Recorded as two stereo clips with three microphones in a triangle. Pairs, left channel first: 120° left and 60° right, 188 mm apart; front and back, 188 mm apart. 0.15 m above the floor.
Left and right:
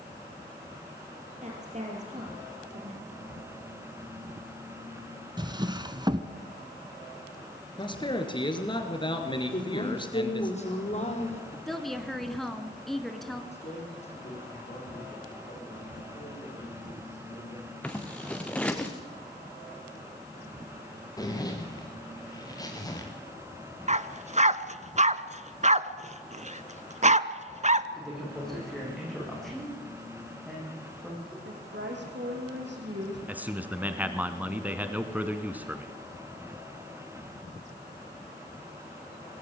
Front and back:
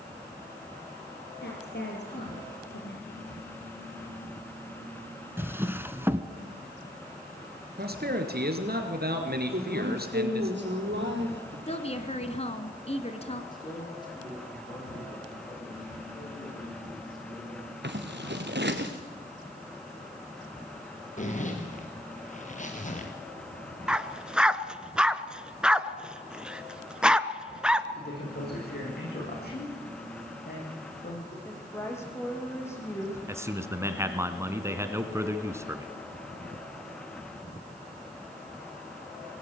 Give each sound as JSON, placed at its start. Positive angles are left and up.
{"t": 1.4, "sound": "a woman speaking", "azimuth_deg": -15, "distance_m": 4.0}
{"t": 5.4, "sound": "a drawer", "azimuth_deg": -110, "distance_m": 1.1}
{"t": 7.8, "sound": "a man speaking", "azimuth_deg": 180, "distance_m": 3.0}
{"t": 9.5, "sound": "a woman speaking", "azimuth_deg": 170, "distance_m": 4.5}
{"t": 11.7, "sound": "a woman speaking", "azimuth_deg": 30, "distance_m": 2.0}
{"t": 13.5, "sound": "a man speaking", "azimuth_deg": 65, "distance_m": 7.5}
{"t": 17.8, "sound": "scissors", "azimuth_deg": -155, "distance_m": 2.0}
{"t": 21.2, "sound": "a zipper", "azimuth_deg": 50, "distance_m": 3.5}
{"t": 23.9, "sound": "a dog barking", "azimuth_deg": -95, "distance_m": 0.7}
{"t": 27.9, "sound": "a man speaking", "azimuth_deg": 30, "distance_m": 9.0}
{"t": 31.4, "sound": "a woman speaking", "azimuth_deg": -75, "distance_m": 6.0}
{"t": 33.3, "sound": "a man speaking", "azimuth_deg": -130, "distance_m": 1.5}